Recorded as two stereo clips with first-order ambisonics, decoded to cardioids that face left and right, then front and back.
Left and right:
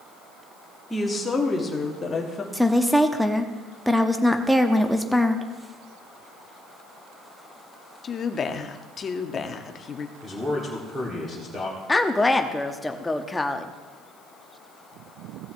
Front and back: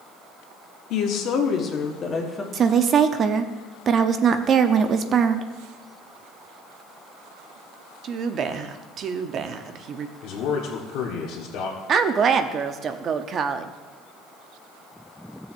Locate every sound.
0.9 s a woman speaking: 15° left, 1.4 m; by 2.4 s 65° left, 1.0 m
2.5 s a woman speaking: straight behind, 0.6 m
8.0 s a woman speaking: 145° left, 0.7 m
10.2 s a man speaking: 5° right, 1.6 m
11.9 s a woman speaking: 165° left, 0.6 m